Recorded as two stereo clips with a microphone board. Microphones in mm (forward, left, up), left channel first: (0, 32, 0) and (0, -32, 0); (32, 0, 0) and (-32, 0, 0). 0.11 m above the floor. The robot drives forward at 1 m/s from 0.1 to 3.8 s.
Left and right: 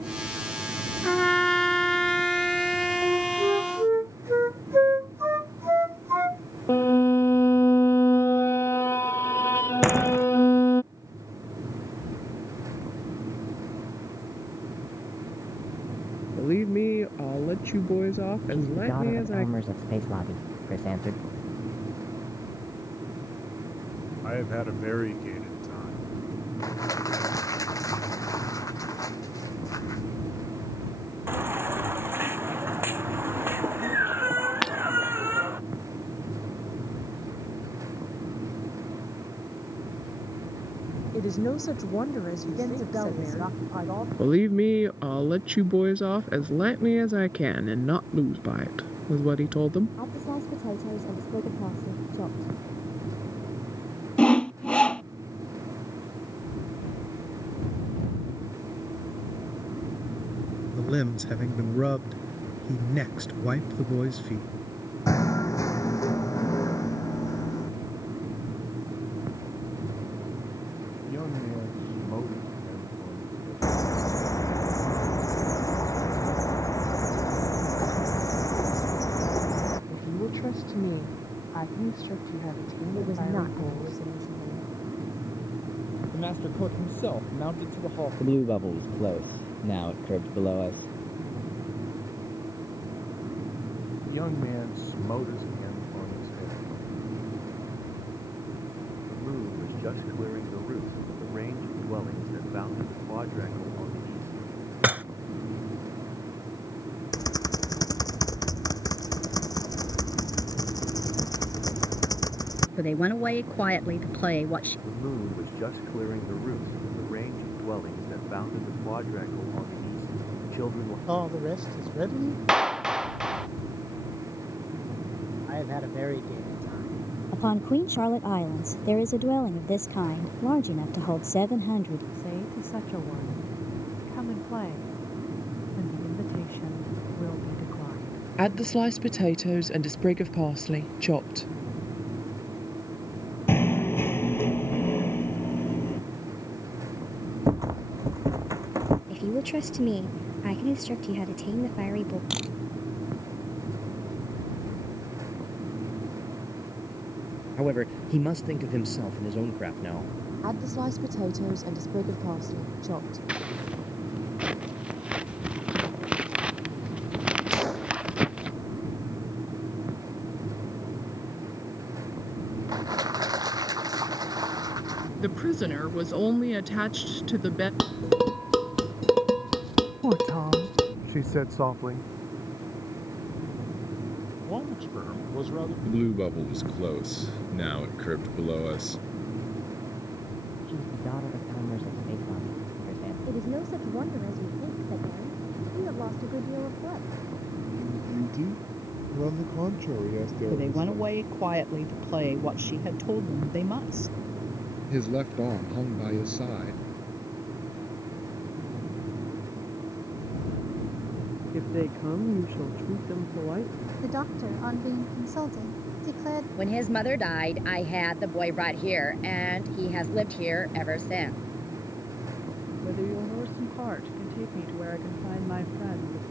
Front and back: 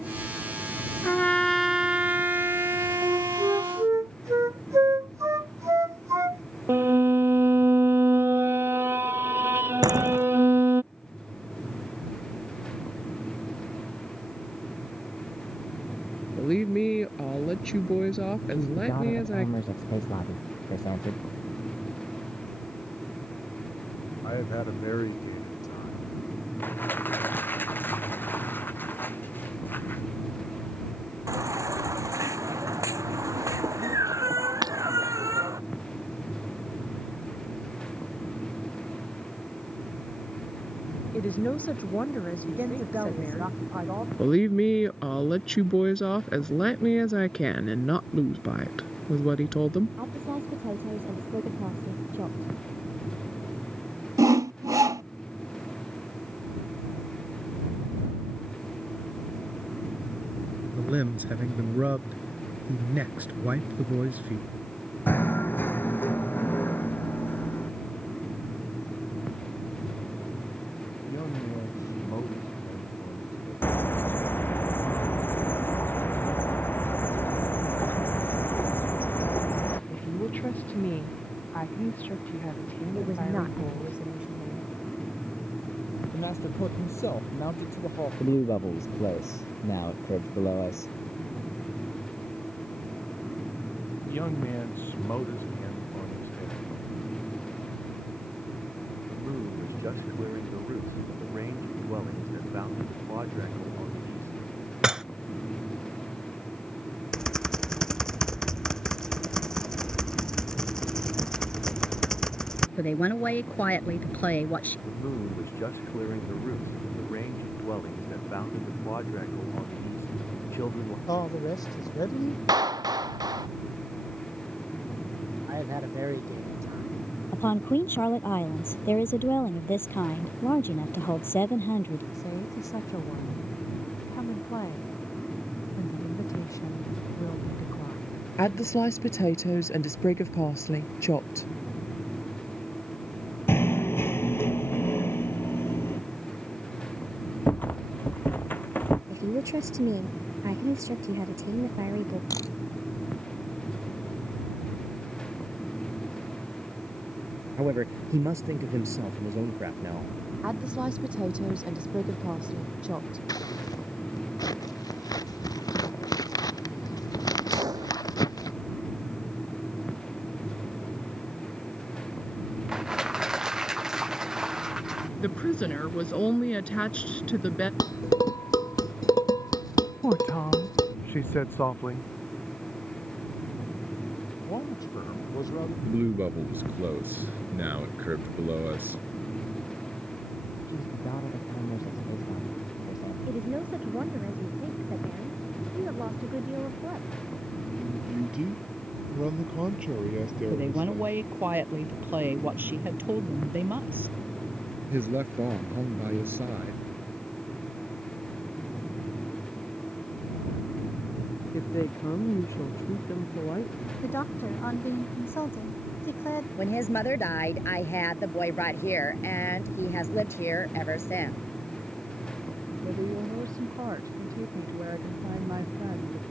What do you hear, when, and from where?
1.0 s a trumpet: 15° left; by 3.9 s 175° left
3.0 s a flute: 130° right; by 6.4 s 140° right
6.7 s a violin: 130° left
9.8 s a door slam: 175° right
16.4 s a woman speaking: 75° left
18.5 s a man speaking: 15° left
24.2 s a man speaking: 10° left
26.6 s crushing: 60° left
31.3 s a baby crying: 145° right
34.6 s breaking glass: 175° left
41.1 s a woman speaking: 65° left
42.5 s a man speaking: 120° right
44.2 s a woman speaking: 65° right
50.0 s a woman speaking: 125° left
54.2 s sawing: 160° left
60.8 s a man speaking: 165° left
65.1 s knocking: 60° left
71.0 s a man speaking: 35° left
73.6 s a bird: 60° left
79.9 s a woman speaking: 65° left
83.0 s a woman speaking: 105° right
86.1 s a man speaking: 35° left
88.2 s a man speaking: 30° left
94.1 s a man speaking: 60° left
99.1 s a man speaking: 135° right
104.8 s dishes clattering: 110° right
107.1 s typing on a keyboard: 80° left
112.8 s a woman speaking: 45° left
114.9 s a man speaking: 50° left
121.1 s a man speaking: 15° right
122.5 s a clap: 170° right
125.5 s a man speaking: 140° right
127.3 s a woman speaking: 50° left
132.1 s a woman speaking: 35° left
138.4 s a woman speaking: 15° left
143.5 s knocking: 45° left
147.5 s a rattle: 60° right
149.1 s a woman speaking: 175° left
152.3 s a camera shutter: 10° right
157.6 s a man speaking: 175° left
160.4 s a woman speaking: 105° right
163.3 s scissors: 15° right
167.5 s a gunshot: 175° right
172.7 s crushing: 100° right
175.2 s a woman speaking: 5° right
177.8 s dishes clattering: 5° right
180.0 s a man speaking: 55° right
184.5 s a man speaking: 5° right
185.8 s a man speaking: 170° right
190.7 s a man speaking: 25° left
193.3 s a woman speaking: 110° right
197.8 s a man speaking: 105° right
200.5 s a woman speaking: 125° right
204.9 s a man speaking: 150° right
211.5 s a woman speaking: 40° right
214.0 s a woman speaking: 55° right
216.6 s a woman speaking: 25° left
222.8 s a woman speaking: 150° right